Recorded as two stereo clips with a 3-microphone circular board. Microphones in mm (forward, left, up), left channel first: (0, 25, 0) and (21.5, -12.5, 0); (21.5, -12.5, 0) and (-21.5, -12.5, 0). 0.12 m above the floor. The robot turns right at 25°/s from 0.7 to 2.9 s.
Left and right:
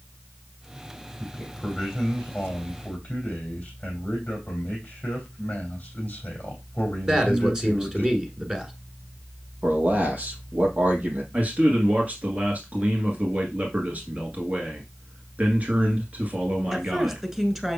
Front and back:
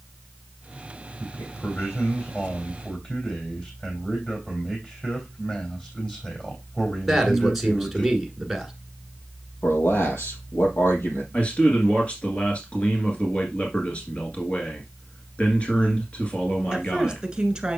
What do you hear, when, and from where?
1.2 s a man speaking: 15° left, 4 m; by 8.1 s 60° left, 4 m
7.1 s a man speaking: 95° right, 1.6 m
9.6 s a man speaking: 15° right, 3 m
11.3 s a man speaking: 45° right, 2.0 m
16.7 s a woman speaking: 135° right, 1.5 m